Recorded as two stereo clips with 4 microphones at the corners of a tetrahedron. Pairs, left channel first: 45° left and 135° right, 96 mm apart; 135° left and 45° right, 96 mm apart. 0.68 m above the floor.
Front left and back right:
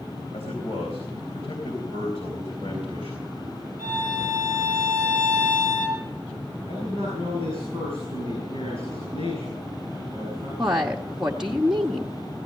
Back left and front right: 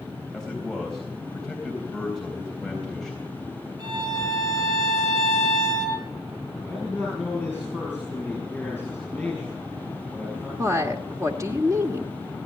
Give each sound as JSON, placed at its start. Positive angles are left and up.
{"t": 0.3, "sound": "a man speaking", "azimuth_deg": 50, "distance_m": 3.5}
{"t": 3.8, "sound": "a violin", "azimuth_deg": 0, "distance_m": 10.0}
{"t": 6.7, "sound": "a man speaking", "azimuth_deg": 60, "distance_m": 5.5}
{"t": 10.6, "sound": "a woman speaking", "azimuth_deg": -55, "distance_m": 0.9}